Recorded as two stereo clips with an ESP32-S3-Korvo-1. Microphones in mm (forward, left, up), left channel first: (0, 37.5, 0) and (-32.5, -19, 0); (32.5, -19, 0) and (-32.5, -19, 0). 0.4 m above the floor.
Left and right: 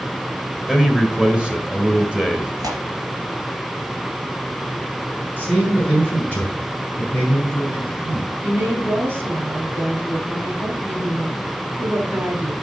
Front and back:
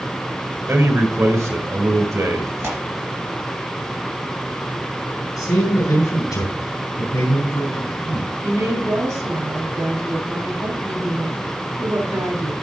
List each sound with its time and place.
0.7 s a man speaking: 165° left, 1.8 m
2.6 s tearing paper: 130° right, 3 m
5.4 s a man speaking: 10° right, 5 m
8.4 s a woman speaking: 175° right, 3 m